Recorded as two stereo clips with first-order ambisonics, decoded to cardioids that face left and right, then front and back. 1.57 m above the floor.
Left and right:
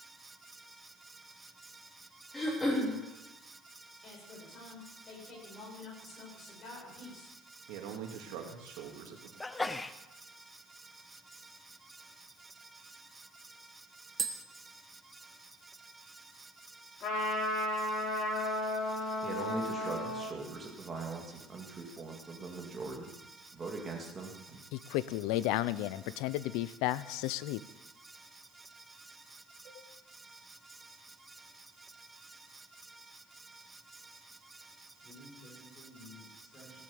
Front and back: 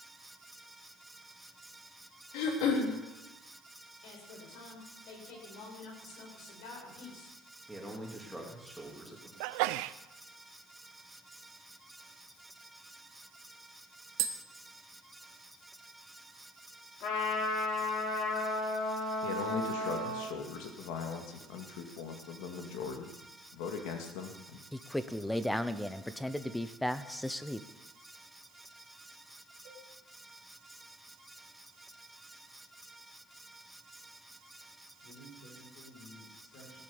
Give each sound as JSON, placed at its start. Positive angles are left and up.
{"t": 2.3, "sound": "throat clearing", "azimuth_deg": 10, "distance_m": 3.5}
{"t": 4.0, "sound": "a woman speaking", "azimuth_deg": 30, "distance_m": 6.0}
{"t": 7.7, "sound": "a man speaking", "azimuth_deg": -90, "distance_m": 2.5}
{"t": 9.4, "sound": "a sneeze", "azimuth_deg": 170, "distance_m": 0.7}
{"t": 14.2, "sound": "tapping", "azimuth_deg": -160, "distance_m": 1.0}
{"t": 17.0, "sound": "a trumpet", "azimuth_deg": 35, "distance_m": 4.5}
{"t": 19.2, "sound": "a man speaking", "azimuth_deg": -15, "distance_m": 2.5}
{"t": 24.7, "sound": "a man speaking", "azimuth_deg": 85, "distance_m": 0.6}
{"t": 29.6, "sound": "a cowbell", "azimuth_deg": -140, "distance_m": 2.5}
{"t": 35.0, "sound": "a man speaking", "azimuth_deg": 30, "distance_m": 6.5}